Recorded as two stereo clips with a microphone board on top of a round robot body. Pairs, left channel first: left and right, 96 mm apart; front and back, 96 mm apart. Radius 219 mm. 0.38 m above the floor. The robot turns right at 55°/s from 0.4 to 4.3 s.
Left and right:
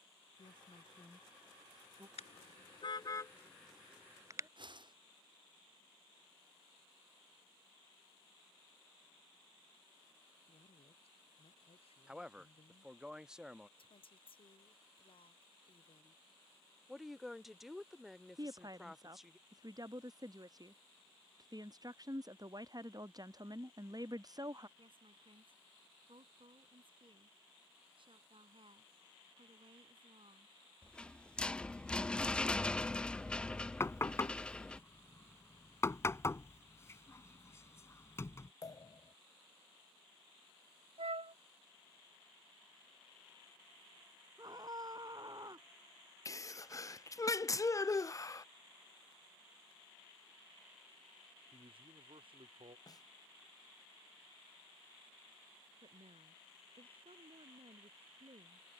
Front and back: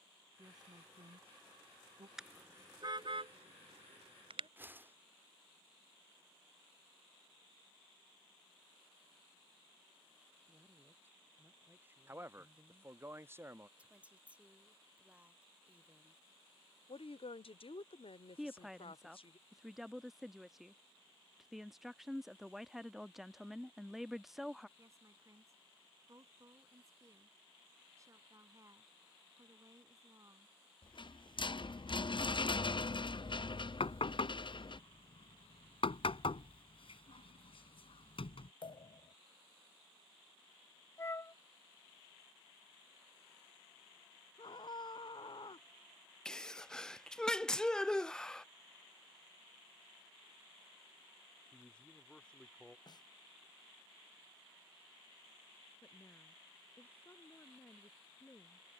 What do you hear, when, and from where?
0.4 s a woman speaking: 120° left; by 2.1 s 145° right
2.2 s a car horn: 95° left; by 4.5 s 150° right
4.6 s a whoosh: 115° right
10.5 s a man speaking: 110° left
12.1 s a man speaking: 165° right
13.8 s a woman speaking: 105° left
16.9 s a woman speaking: straight ahead
18.4 s a woman speaking: 95° right
24.8 s a woman speaking: 120° right
30.8 s a rattle: 10° left
33.8 s knocking: 25° left
38.6 s a pop: 35° left
41.0 s a flute: 65° right
44.4 s a scream: 40° right
46.2 s a sneeze: 80° left
51.5 s a man speaking: 80° right
52.9 s a snare drum: 40° left
55.8 s a woman speaking: 70° right